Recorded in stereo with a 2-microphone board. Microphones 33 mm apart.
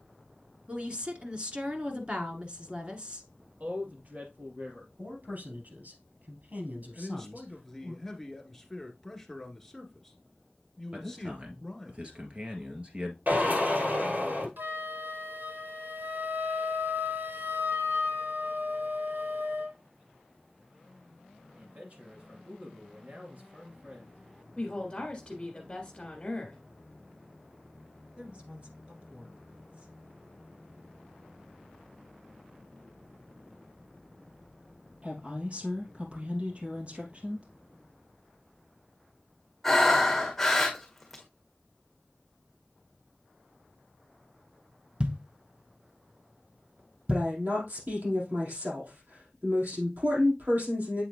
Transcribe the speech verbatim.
Will you sit in the stern or the bow, Missus Levis? Oh, the dreadful river. Four personages, companions or and sons. And in spite of the were... heavy atmospheric pressure on the surface, you By would this see time, it with his companions, he had... Adventurers from Oogaboo were now his firm friends. We hold ours to be the best on earth. There was once a poor place. Have I, sir, comprehended your instructions? But I am not speaking of myself. The most important persons in the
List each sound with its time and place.
0.7 s a woman speaking: 35° right (ahead or behind), 1.2 m
3.6 s a man speaking: 55° right (ahead or behind), 2.5 m
5.0 s a man speaking: 55° right (ahead or behind), 2.5 m
7.0 s a man speaking: 5° left (ahead or behind), 1.5 m
10.9 s a man speaking: 35° right (ahead or behind), 1.8 m
13.3 s a drill: 65° right (ahead or behind), 2.5 m
14.6 s a flute: 80° right, 0.7 m
21.6 s a man speaking: 50° right (ahead or behind), 2.5 m
24.6 s a woman speaking: 15° left (ahead or behind), 1.5 m
28.2 s a woman speaking: 45° right (ahead or behind), 2 m
35.0 s a woman speaking: 40° right (ahead or behind), 2.5 m
39.6 s breathing: 5° left (ahead or behind), 1.7 m
45.0 s a thud: 35° right (ahead or behind), 1.0 m
47.1 s a woman speaking: 70° right (ahead or behind), 3.5 m